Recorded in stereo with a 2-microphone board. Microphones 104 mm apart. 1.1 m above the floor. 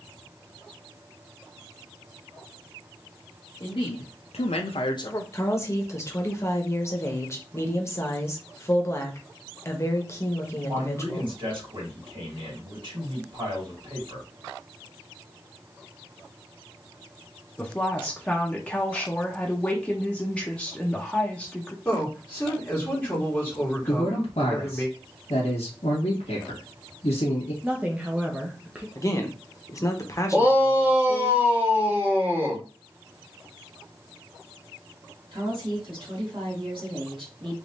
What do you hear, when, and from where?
3.6 s a man speaking: 50° left (ahead or behind), 0.9 m; by 5.2 s 35° left (ahead or behind), 0.7 m
5.3 s a woman speaking: 25° left (ahead or behind), 0.9 m
10.7 s a man speaking: 55° right (ahead or behind), 2 m
17.6 s a woman speaking: 10° left (ahead or behind), 0.6 m
21.9 s a man speaking: 20° left (ahead or behind), 2 m
23.9 s a man speaking: 75° left (ahead or behind), 1.4 m
27.6 s a woman speaking: 15° right (ahead or behind), 0.6 m
28.9 s a man speaking: 30° left (ahead or behind), 0.7 m
30.3 s a shout: 20° right (ahead or behind), 1.5 m
35.3 s a woman speaking: 55° right (ahead or behind), 2 m